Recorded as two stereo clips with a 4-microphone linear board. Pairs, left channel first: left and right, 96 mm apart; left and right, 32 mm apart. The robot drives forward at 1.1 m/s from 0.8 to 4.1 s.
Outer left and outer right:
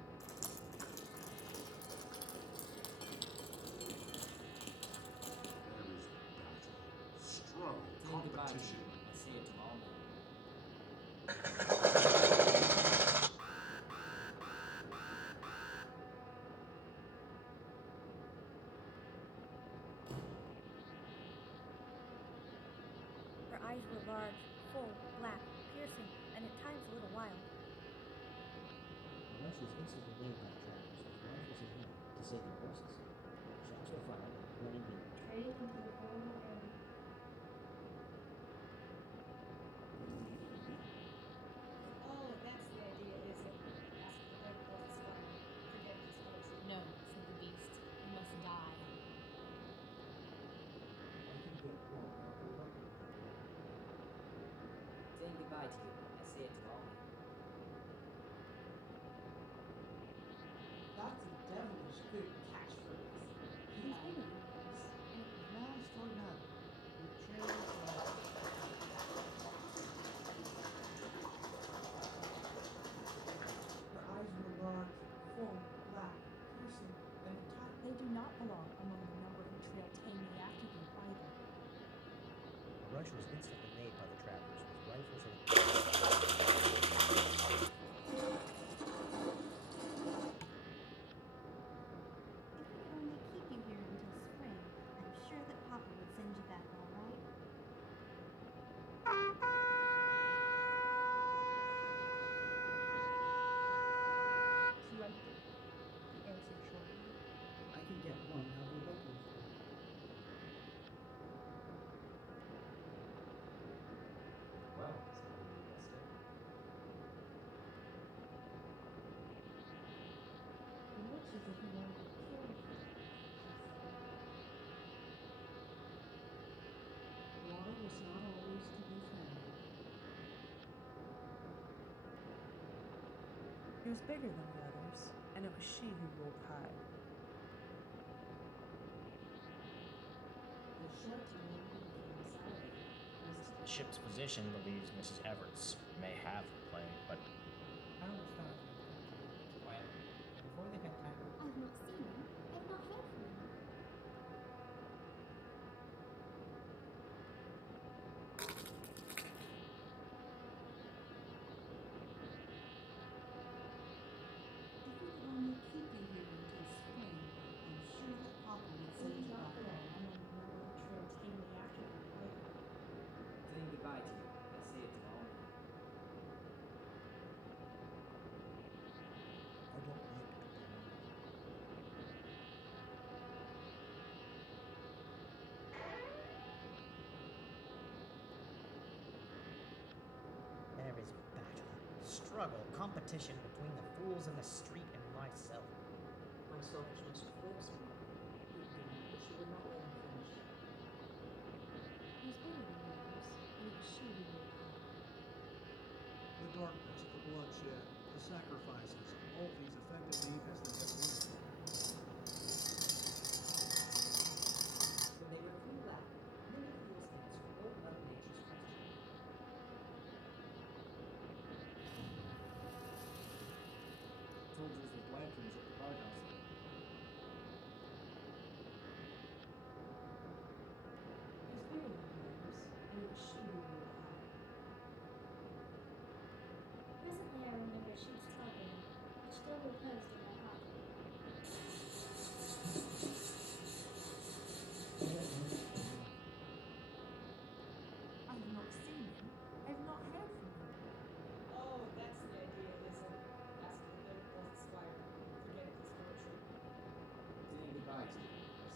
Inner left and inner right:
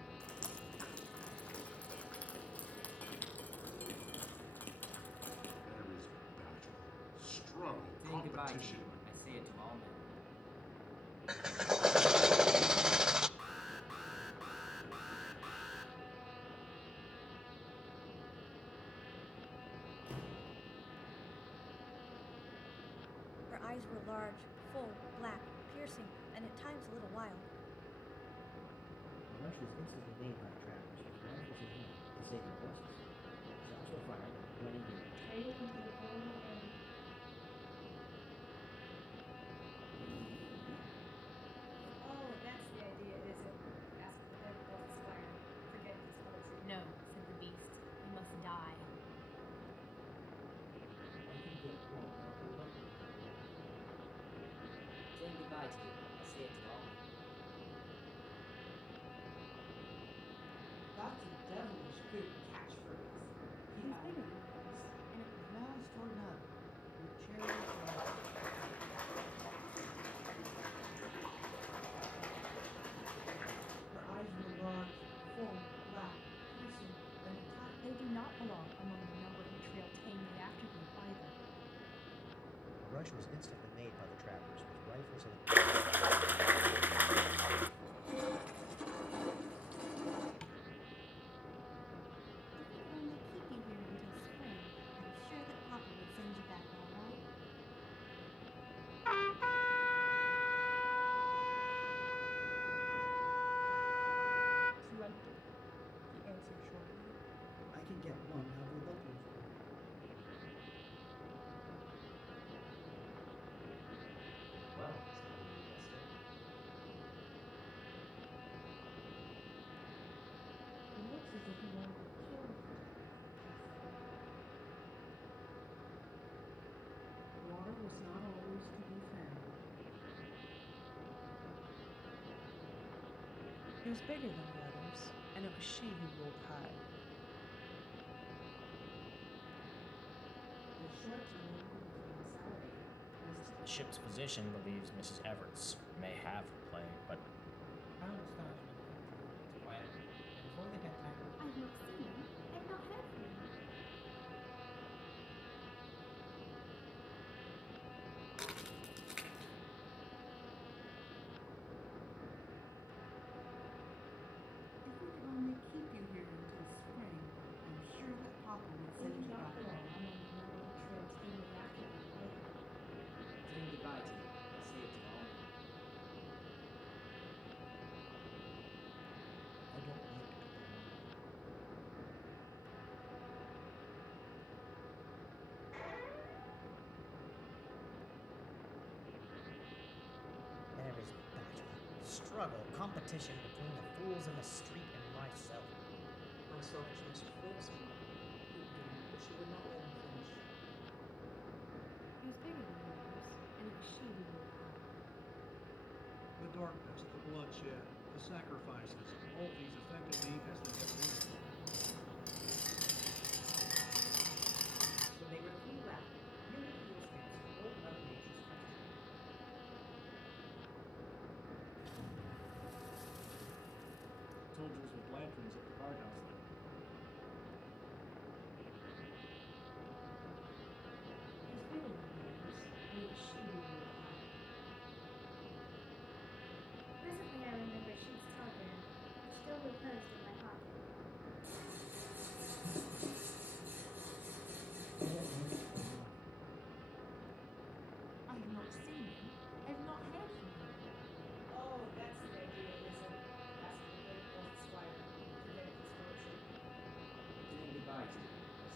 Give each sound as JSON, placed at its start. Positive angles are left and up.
{"t": 0.2, "sound": "dripping", "side_deg": 30, "distance_m": 5.0}
{"t": 5.7, "sound": "a man speaking", "side_deg": 30, "distance_m": 3.5}
{"t": 8.0, "sound": "a man speaking", "side_deg": -60, "distance_m": 2.5}
{"t": 11.3, "sound": "a drill", "side_deg": -20, "distance_m": 0.5}
{"t": 13.4, "sound": "an alarm", "side_deg": -10, "distance_m": 2.0}
{"t": 20.1, "sound": "a door slam", "side_deg": -60, "distance_m": 5.5}
{"t": 23.5, "sound": "a woman speaking", "side_deg": 15, "distance_m": 1.1}
{"t": 29.3, "sound": "a man speaking", "side_deg": 60, "distance_m": 3.0}
{"t": 35.1, "sound": "a woman speaking", "side_deg": -25, "distance_m": 9.5}
{"t": 40.0, "sound": "a zipper", "side_deg": 50, "distance_m": 5.0}
{"t": 42.0, "sound": "a woman speaking", "side_deg": -80, "distance_m": 4.5}
{"t": 46.6, "sound": "a woman speaking", "side_deg": 60, "distance_m": 2.0}
{"t": 51.2, "sound": "a man speaking", "side_deg": -80, "distance_m": 9.0}
{"t": 55.2, "sound": "a man speaking", "side_deg": -20, "distance_m": 7.0}
{"t": 61.0, "sound": "a woman speaking", "side_deg": -45, "distance_m": 8.5}
{"t": 63.8, "sound": "a woman speaking", "side_deg": 75, "distance_m": 5.0}
{"t": 65.4, "sound": "a man speaking", "side_deg": 5, "distance_m": 2.0}
{"t": 67.4, "sound": "a splash", "side_deg": 45, "distance_m": 2.5}
{"t": 73.9, "sound": "a woman speaking", "side_deg": -45, "distance_m": 9.5}
{"t": 77.8, "sound": "a woman speaking", "side_deg": 45, "distance_m": 1.9}
{"t": 82.8, "sound": "a man speaking", "side_deg": -25, "distance_m": 1.1}
{"t": 85.5, "sound": "a splash", "side_deg": -80, "distance_m": 0.7}
{"t": 87.8, "sound": "crushing", "side_deg": -40, "distance_m": 6.5}
{"t": 90.4, "sound": "tapping", "side_deg": 30, "distance_m": 1.8}
{"t": 92.6, "sound": "a woman speaking", "side_deg": -5, "distance_m": 2.5}
{"t": 99.0, "sound": "a trumpet", "side_deg": 30, "distance_m": 0.8}
{"t": 104.8, "sound": "a woman speaking", "side_deg": -5, "distance_m": 1.3}
{"t": 107.7, "sound": "a man speaking", "side_deg": -15, "distance_m": 4.5}
{"t": 114.5, "sound": "a man speaking", "side_deg": -30, "distance_m": 9.5}
{"t": 121.0, "sound": "a woman speaking", "side_deg": -40, "distance_m": 3.5}
{"t": 127.4, "sound": "a woman speaking", "side_deg": -55, "distance_m": 5.0}
{"t": 133.8, "sound": "a woman speaking", "side_deg": 25, "distance_m": 1.1}
{"t": 140.8, "sound": "a woman speaking", "side_deg": -40, "distance_m": 4.5}
{"t": 143.6, "sound": "a man speaking", "side_deg": 5, "distance_m": 1.6}
{"t": 148.0, "sound": "a man speaking", "side_deg": -15, "distance_m": 8.0}
{"t": 151.4, "sound": "a woman speaking", "side_deg": 50, "distance_m": 3.0}
{"t": 158.4, "sound": "a crack", "side_deg": -20, "distance_m": 6.0}
{"t": 164.8, "sound": "a woman speaking", "side_deg": -60, "distance_m": 3.0}
{"t": 169.0, "sound": "a woman speaking", "side_deg": -65, "distance_m": 8.5}
{"t": 173.5, "sound": "a man speaking", "side_deg": -15, "distance_m": 3.0}
{"t": 179.7, "sound": "a man speaking", "side_deg": 30, "distance_m": 1.9}
{"t": 185.7, "sound": "a squeak", "side_deg": 5, "distance_m": 4.5}
{"t": 190.8, "sound": "a man speaking", "side_deg": -5, "distance_m": 1.4}
{"t": 196.5, "sound": "a woman speaking", "side_deg": -10, "distance_m": 9.0}
{"t": 202.2, "sound": "a woman speaking", "side_deg": 50, "distance_m": 2.5}
{"t": 206.4, "sound": "a man speaking", "side_deg": 35, "distance_m": 2.5}
{"t": 210.1, "sound": "a clink", "side_deg": 45, "distance_m": 1.3}
{"t": 215.2, "sound": "a man speaking", "side_deg": -50, "distance_m": 6.0}
{"t": 221.8, "sound": "an explosion", "side_deg": -10, "distance_m": 5.5}
{"t": 224.5, "sound": "a man speaking", "side_deg": -25, "distance_m": 3.0}
{"t": 231.5, "sound": "a woman speaking", "side_deg": -35, "distance_m": 9.0}
{"t": 237.0, "sound": "a woman speaking", "side_deg": -65, "distance_m": 5.0}
{"t": 241.4, "sound": "scissors", "side_deg": -75, "distance_m": 8.5}
{"t": 245.0, "sound": "a man speaking", "side_deg": -80, "distance_m": 7.0}
{"t": 248.3, "sound": "a woman speaking", "side_deg": -25, "distance_m": 3.0}
{"t": 251.5, "sound": "a woman speaking", "side_deg": -70, "distance_m": 8.5}
{"t": 257.5, "sound": "a man speaking", "side_deg": -40, "distance_m": 5.0}